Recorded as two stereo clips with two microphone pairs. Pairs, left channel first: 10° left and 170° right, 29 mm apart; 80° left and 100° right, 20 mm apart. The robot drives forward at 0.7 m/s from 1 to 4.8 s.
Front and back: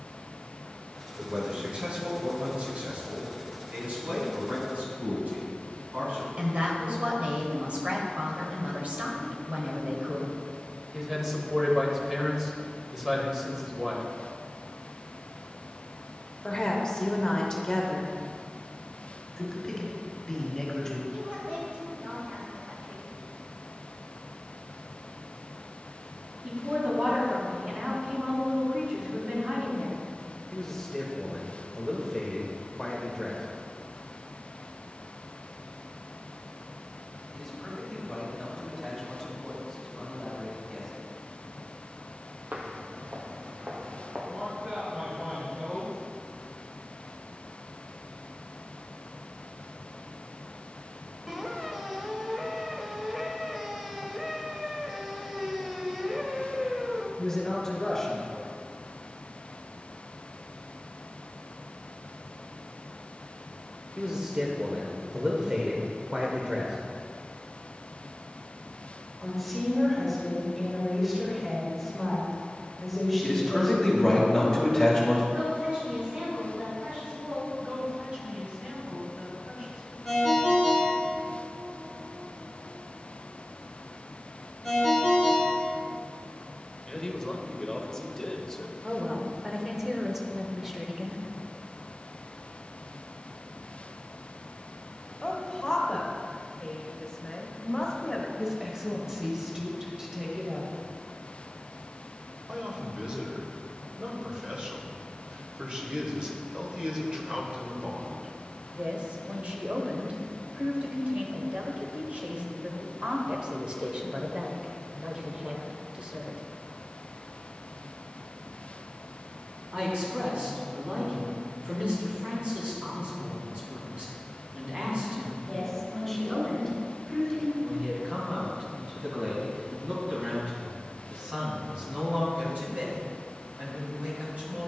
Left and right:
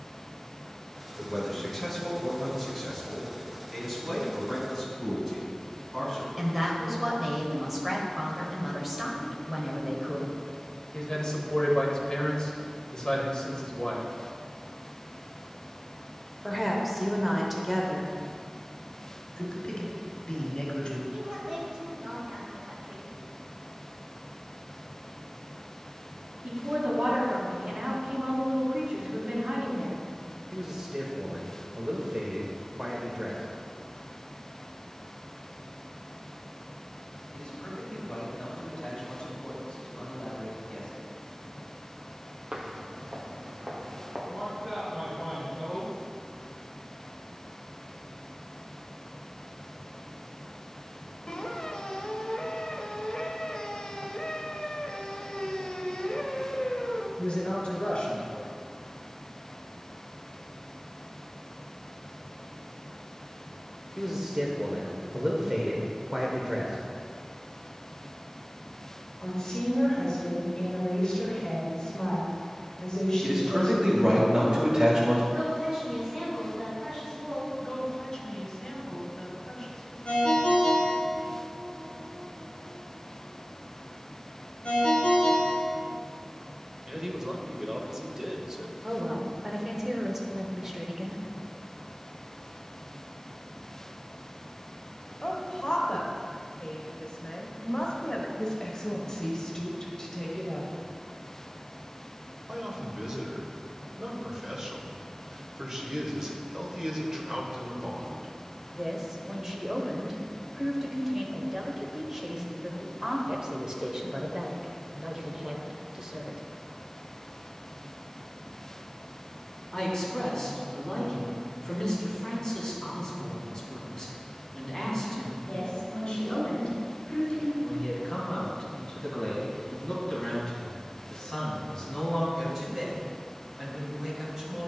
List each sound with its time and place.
1.2 s a man speaking: 165° left, 1.5 m; by 6.3 s 175° left, 3.5 m
6.4 s a woman speaking: straight behind, 1.5 m
10.9 s a man speaking: 120° left, 1.5 m
16.4 s a woman speaking: 10° right, 1.2 m
19.4 s a man speaking: 85° left, 1.4 m
21.1 s a woman speaking: 120° right, 3 m
26.4 s a woman speaking: 115° right, 2.5 m
30.5 s a man speaking: 50° right, 1.1 m
37.3 s a man speaking: 110° left, 2.5 m
42.5 s footsteps: 150° right, 0.8 m; by 44.2 s 145° right, 2.5 m
44.3 s a man speaking: 160° left, 2.5 m
51.3 s a squeak: 120° left, 0.8 m
57.2 s a man speaking: 85° left, 2.5 m
64.0 s a man speaking: 145° right, 0.8 m
69.2 s a woman speaking: 105° left, 1.7 m
73.2 s a man speaking: 60° right, 2 m
75.3 s a woman speaking: 145° right, 3 m
77.6 s a woman speaking: 155° left, 2.5 m
80.0 s a ringtone: 110° left, 2.5 m
86.9 s a man speaking: 45° right, 1.0 m
88.8 s a woman speaking: 100° right, 1.0 m
95.2 s a woman speaking: 75° left, 1.4 m
98.4 s a woman speaking: 130° left, 1.5 m
102.5 s a man speaking: 130° right, 1.3 m
108.7 s a woman speaking: 160° right, 1.2 m
113.3 s a woman speaking: 135° right, 1.0 m
119.7 s a man speaking: 150° left, 3 m
125.4 s a woman speaking: 100° left, 2.5 m
127.6 s a man speaking: 140° left, 2.5 m
132.4 s a man speaking: 165° right, 2.5 m